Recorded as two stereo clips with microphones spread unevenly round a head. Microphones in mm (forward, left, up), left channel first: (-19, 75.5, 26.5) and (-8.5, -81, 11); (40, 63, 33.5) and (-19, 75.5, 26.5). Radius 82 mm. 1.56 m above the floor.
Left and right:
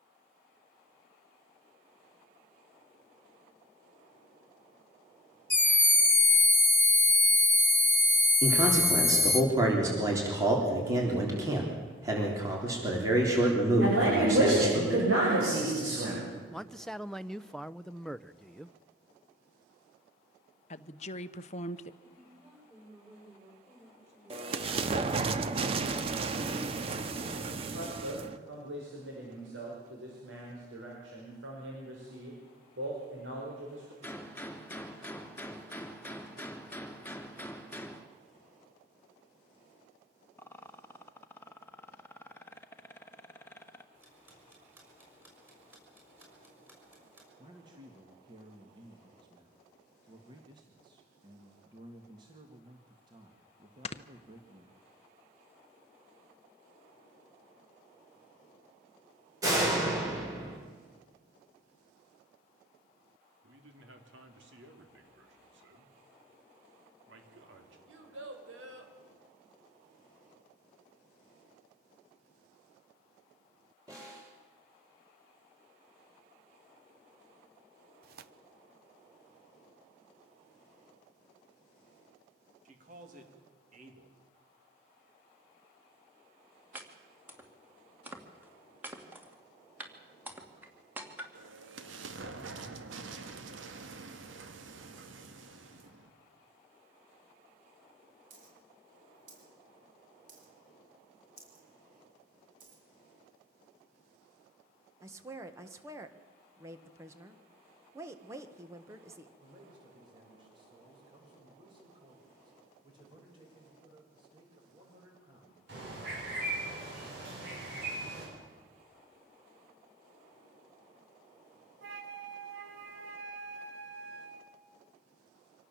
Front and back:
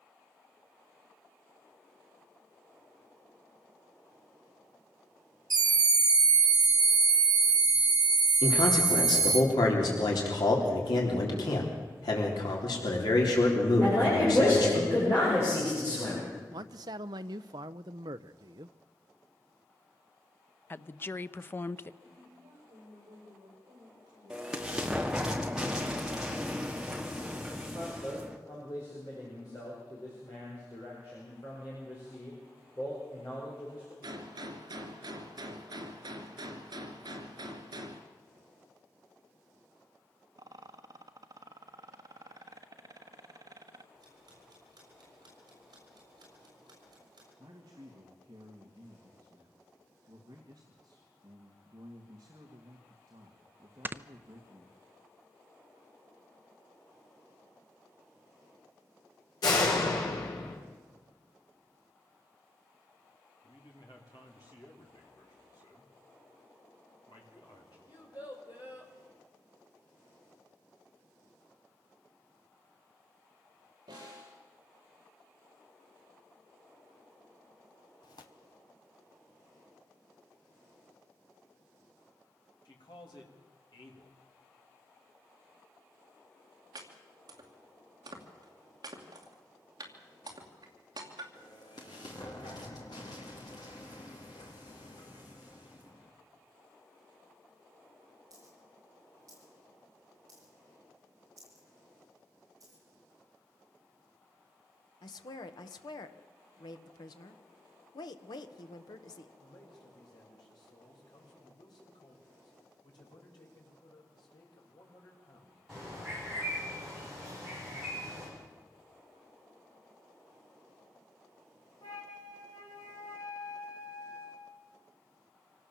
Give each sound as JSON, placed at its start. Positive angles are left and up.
{"t": 5.5, "sound": "a scream", "azimuth_deg": 170, "distance_m": 2.5}
{"t": 8.4, "sound": "a man speaking", "azimuth_deg": -15, "distance_m": 3.5}
{"t": 13.8, "sound": "a woman speaking", "azimuth_deg": -80, "distance_m": 7.5}
{"t": 16.5, "sound": "a man speaking", "azimuth_deg": 180, "distance_m": 0.6}
{"t": 20.7, "sound": "a woman speaking", "azimuth_deg": 45, "distance_m": 0.9}
{"t": 22.0, "sound": "a woman speaking", "azimuth_deg": -160, "distance_m": 6.5}
{"t": 24.3, "sound": "an explosion", "azimuth_deg": -105, "distance_m": 1.1}
{"t": 27.7, "sound": "a man speaking", "azimuth_deg": -70, "distance_m": 5.0}
{"t": 34.0, "sound": "a gunshot", "azimuth_deg": 175, "distance_m": 3.0}
{"t": 40.4, "sound": "a rattle", "azimuth_deg": 165, "distance_m": 1.2}
{"t": 44.0, "sound": "ticking", "azimuth_deg": -165, "distance_m": 6.0}
{"t": 47.4, "sound": "a man speaking", "azimuth_deg": -150, "distance_m": 1.9}
{"t": 53.9, "sound": "snoring", "azimuth_deg": 120, "distance_m": 0.6}
{"t": 59.4, "sound": "a door slam", "azimuth_deg": -15, "distance_m": 5.0}
{"t": 63.4, "sound": "a man speaking", "azimuth_deg": -70, "distance_m": 3.5}
{"t": 67.9, "sound": "a child speaking", "azimuth_deg": -70, "distance_m": 4.5}
{"t": 73.9, "sound": "a snare drum", "azimuth_deg": -155, "distance_m": 9.0}
{"t": 78.0, "sound": "tearing paper", "azimuth_deg": -50, "distance_m": 0.9}
{"t": 82.7, "sound": "a man speaking", "azimuth_deg": -40, "distance_m": 3.0}
{"t": 86.8, "sound": "chopping", "azimuth_deg": -165, "distance_m": 2.5}
{"t": 91.3, "sound": "an explosion", "azimuth_deg": -70, "distance_m": 1.8}
{"t": 98.3, "sound": "a dropped coin", "azimuth_deg": -125, "distance_m": 5.5}
{"t": 105.0, "sound": "a woman speaking", "azimuth_deg": -10, "distance_m": 1.4}
{"t": 109.4, "sound": "a man speaking", "azimuth_deg": -20, "distance_m": 6.0}
{"t": 115.7, "sound": "a bird", "azimuth_deg": -100, "distance_m": 9.0}
{"t": 121.8, "sound": "a flute", "azimuth_deg": -65, "distance_m": 2.0}